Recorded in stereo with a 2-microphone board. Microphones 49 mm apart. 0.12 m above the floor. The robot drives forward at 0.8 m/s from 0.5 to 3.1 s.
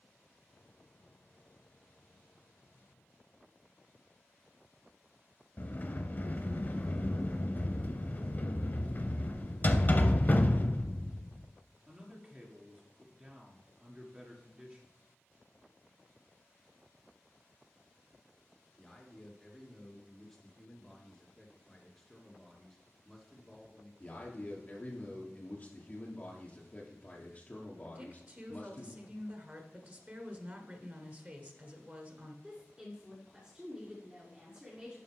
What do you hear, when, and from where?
5.6 s a sliding door: 35° left (ahead or behind), 0.8 m
11.9 s a man speaking: 25° right (ahead or behind), 1.9 m
18.8 s a man speaking: 5° left (ahead or behind), 2 m
24.0 s a man speaking: 25° left (ahead or behind), 2.5 m
27.9 s a woman speaking: 35° right (ahead or behind), 1.5 m
32.4 s a woman speaking: 20° right (ahead or behind), 1.8 m